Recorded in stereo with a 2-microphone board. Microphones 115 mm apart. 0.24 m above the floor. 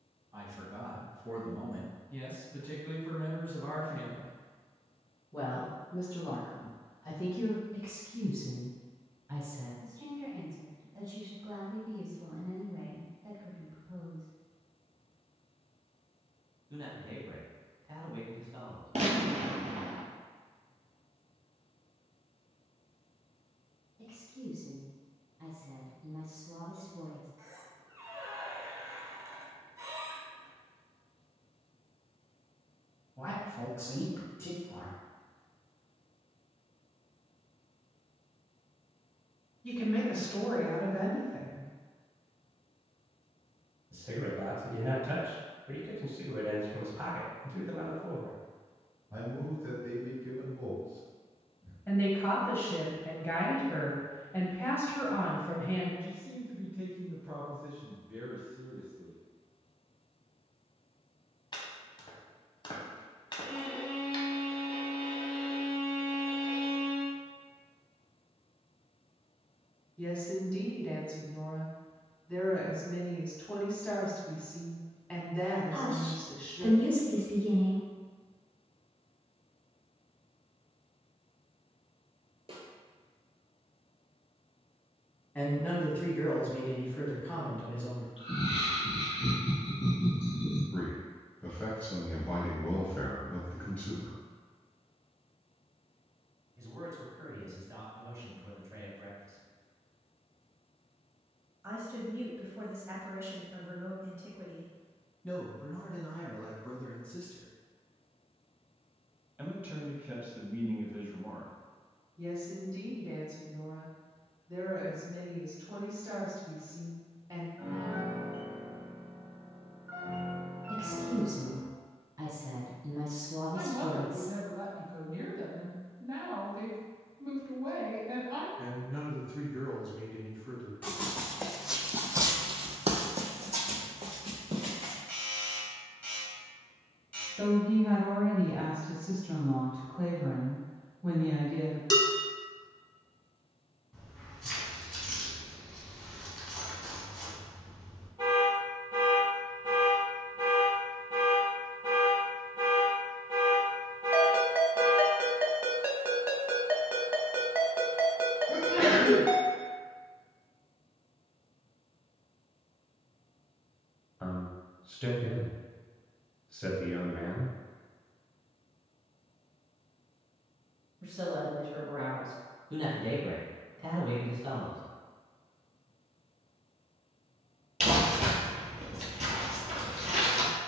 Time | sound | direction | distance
0.3 | a man speaking | 30° right (ahead or behind) | 1.7 m
2.1 | a man speaking | 15° left (ahead or behind) | 1.3 m
5.3 | a woman speaking | 35° left (ahead or behind) | 1.7 m
7.7 | a woman speaking | 25° right (ahead or behind) | 1.2 m
9.8 | a woman speaking | 35° right (ahead or behind) | 1.7 m
16.7 | a man speaking | 40° right (ahead or behind) | 1.3 m
18.9 | a gunshot | 90° right | 0.9 m
24.0 | a woman speaking | 30° right (ahead or behind) | 1.6 m
27.4 | a squeak | 25° right (ahead or behind) | 1.2 m
33.2 | a man speaking | 25° left (ahead or behind) | 1.6 m
39.6 | a woman speaking | 15° left (ahead or behind) | 1.9 m
43.9 | a man speaking | 20° right (ahead or behind) | 1.1 m
49.1 | a man speaking | 25° right (ahead or behind) | 1.8 m
51.9 | a woman speaking | 20° left (ahead or behind) | 1.1 m
56.0 | a man speaking | 15° right (ahead or behind) | 1.0 m
61.5 | chopping | 45° left (ahead or behind) | 0.8 m
63.4 | a violin | 10° left (ahead or behind) | 0.9 m
70.0 | a woman speaking | 10° left (ahead or behind) | 1.4 m
75.7 | a woman speaking | 15° left (ahead or behind) | 1.8 m
82.5 | a snare drum | 55° right (ahead or behind) | 1.0 m
85.3 | a man speaking | 15° left (ahead or behind) | 1.6 m
88.2 | laughter | 55° left (ahead or behind) | 1.9 m
90.7 | a man speaking | 15° left (ahead or behind) | 1.2 m
96.6 | a man speaking | 25° right (ahead or behind) | 1.8 m
101.6 | a woman speaking | 20° right (ahead or behind) | 1.0 m
105.2 | a man speaking | 10° left (ahead or behind) | 1.7 m
109.4 | a man speaking | 15° right (ahead or behind) | 1.0 m
112.2 | a woman speaking | 35° right (ahead or behind) | 1.5 m
117.6 | a piano | 20° right (ahead or behind) | 1.1 m
120.7 | a woman speaking | 35° right (ahead or behind) | 1.5 m
123.5 | a woman speaking | 35° right (ahead or behind) | 1.3 m
128.6 | a man speaking | 5° left (ahead or behind) | 1.3 m
130.8 | running footsteps | 15° left (ahead or behind) | 1.0 m
135.1 | a doorbell | 15° left (ahead or behind) | 1.4 m
137.4 | a woman speaking | 15° right (ahead or behind) | 0.9 m
141.9 | dishes clattering | 40° left (ahead or behind) | 0.9 m
143.9 | keys jangling | 10° left (ahead or behind) | 1.3 m
148.2 | an alarm | 40° right (ahead or behind) | 1.4 m
154.1 | a ringtone | 20° right (ahead or behind) | 0.6 m
158.5 | a sneeze | centre (ahead or behind) | 1.2 m
164.2 | a man speaking | 10° left (ahead or behind) | 1.0 m
171.0 | a woman speaking | 30° right (ahead or behind) | 1.9 m
172.7 | a man speaking | 50° right (ahead or behind) | 1.8 m
177.8 | crumpling | 85° right | 1.4 m